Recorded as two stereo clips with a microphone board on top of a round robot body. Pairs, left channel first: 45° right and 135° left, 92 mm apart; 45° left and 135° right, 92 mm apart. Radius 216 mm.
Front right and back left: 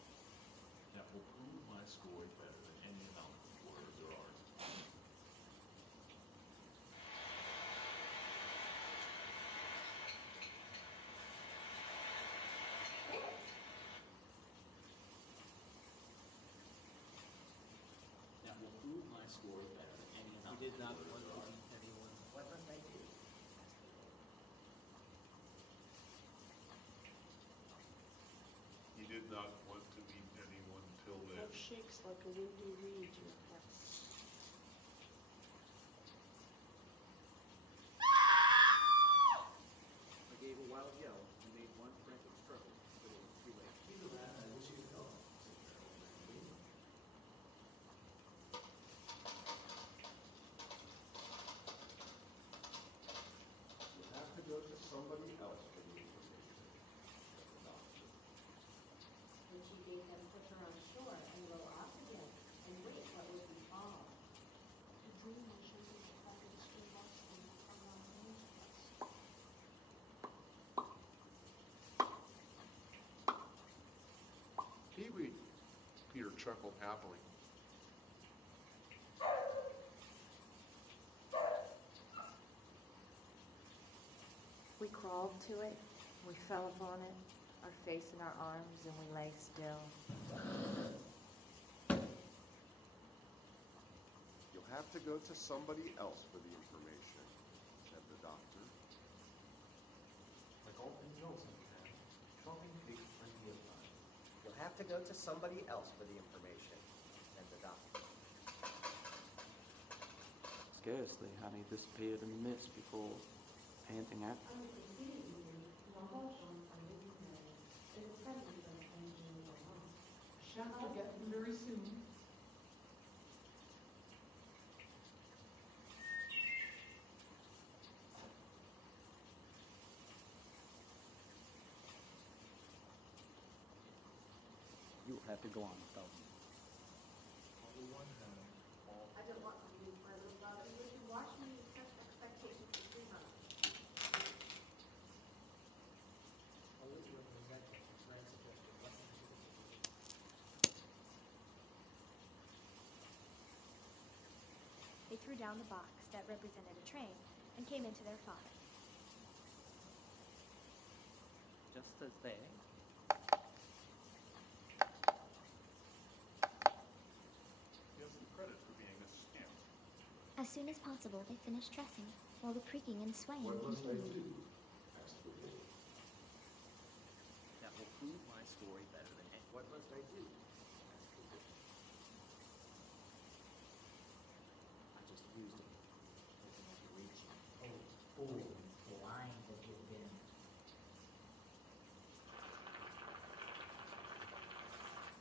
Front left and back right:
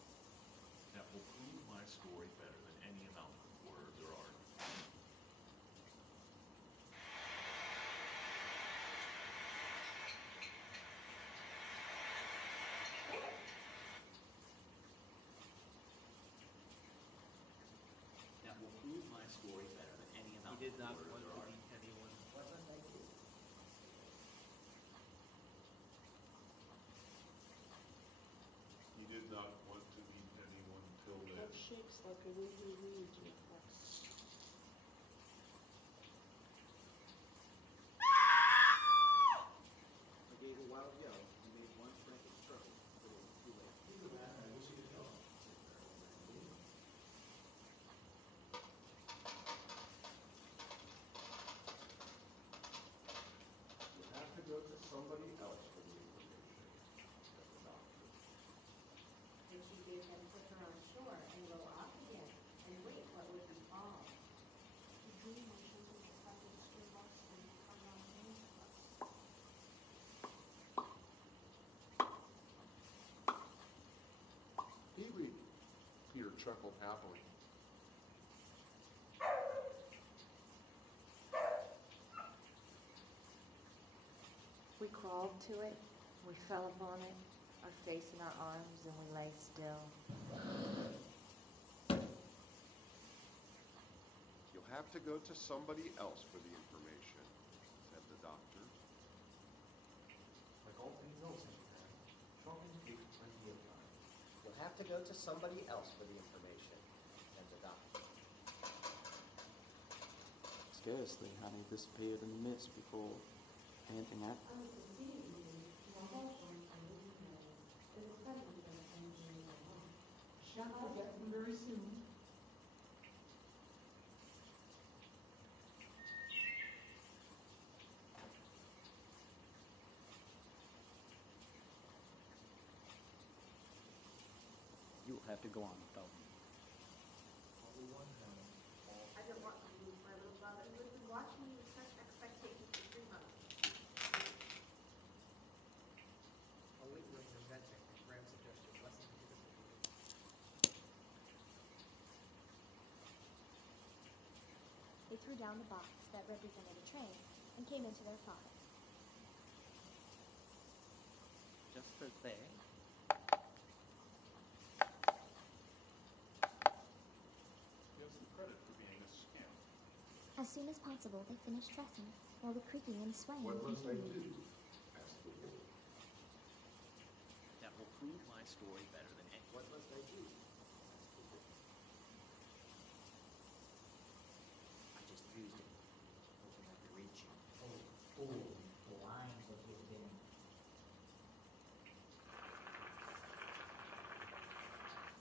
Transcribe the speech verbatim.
that will prove my story better than any amount of words or art. That will prove my story better than any amount of words or art. He did not want to meet anyone. What must I do? He did not want to meet anyone till then. Oh, Shakespeare, will you read your text? I gave a wild yell and made one frantic struggle, but it was too late. He's a lad I wish you could know, said Farrell grandly. You have to go to somebody else for the information, said the doctor. And she bade them put her on shore and row off again, and wait what would befall. The dream wishes you should have understood Boston are not known to us. Pee-wee, Peter chuckled happily. We crawled to it, we fell upon it, our face in our arms, and we lay still. You'll have to go to somebody else for the information, said the doctor. Like all things else in Japan, shopping takes plenty of time. You'll have to go to somebody else for the information, said the doctor. Scarcely had he disappeared in the mist before, panting out, I will proceed with you to Embauchon by way to Paris, if the present destination go on. I shan't forget them very soon. You will have to go on without me. On the one hand, all... I don't want to lose my little brother who has been watching me with such expectation for three months. A lingering resentment of grand suggestion lessened the difficulty of it. They threw down the box that represented a train and came into their father. Just as they... He has the credit for being a scamp. As soon as possible, they finished dressing, while the creaking and swaying continued. What must I do? Asked the boy. That will prove my story better than any... What must I do? Asked the boy. I just used it, hoping I could reach you. Oh, fool, blind that you've been.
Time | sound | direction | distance
0.9 | a man speaking | 40° right | 3 m
4.6 | an explosion | 135° left | 0.9 m
6.9 | frying | 45° right | 2.5 m
13.0 | a zipper | 45° right | 4.5 m
18.4 | a man speaking | 30° right | 4.5 m
20.5 | a man speaking | 65° right | 2.5 m
22.3 | a man speaking | 130° right | 4 m
28.9 | a man speaking | 135° right | 3.5 m
31.4 | a woman speaking | 40° left | 1.6 m
33.7 | a dropped coin | 110° right | 2.5 m
38.0 | a scream | 110° left | 2 m
40.3 | a man speaking | 85° left | 4 m
43.9 | a man speaking | 125° right | 5.5 m
48.5 | a dropped coin | 35° right | 3.5 m
53.9 | a man speaking | 85° right | 3.5 m
59.5 | a woman speaking | 90° right | 6 m
65.0 | a woman speaking | 75° right | 5 m
69.0 | a pop | 95° left | 1.4 m
75.0 | a man speaking | 45° left | 1.9 m
79.2 | a dog barking | 50° right | 8 m
84.8 | a woman speaking | 95° right | 1.5 m
90.1 | breathing | 110° right | 3.5 m
91.9 | a thud | 30° left | 1.4 m
94.5 | a man speaking | 25° right | 1.1 m
100.6 | a man speaking | 100° right | 4 m
104.4 | a man speaking | 15° left | 2 m
107.9 | a dropped coin | 30° left | 3.5 m
110.7 | a man speaking | 70° left | 1.3 m
114.5 | a woman speaking | 160° right | 7.5 m
120.4 | a woman speaking | 130° right | 9.5 m
126.0 | a bird | 175° right | 6.5 m
128.1 | a gunshot | 130° left | 3.5 m
135.0 | a man speaking | 110° left | 0.9 m
137.6 | a man speaking | 120° right | 3 m
139.2 | a woman speaking | 170° left | 6 m
142.7 | a crack | 30° right | 2.5 m
146.8 | a man speaking | 50° right | 7.5 m
149.8 | scissors | 40° left | 0.5 m
155.1 | a woman speaking | 35° left | 1.2 m
161.7 | a man speaking | 5° right | 1.3 m
163.1 | an alarm clock | 95° left | 0.5 m
168.0 | a man speaking | 10° left | 2.5 m
170.4 | a woman speaking | 125° right | 1.1 m
173.4 | a man speaking | 155° left | 5.5 m
177.6 | a man speaking | 135° left | 1.4 m
179.5 | a man speaking | 65° left | 2.5 m
184.9 | a man speaking | 45° right | 2 m
187.6 | a man speaking | 115° right | 8.5 m
192.2 | boiling | 160° left | 1.6 m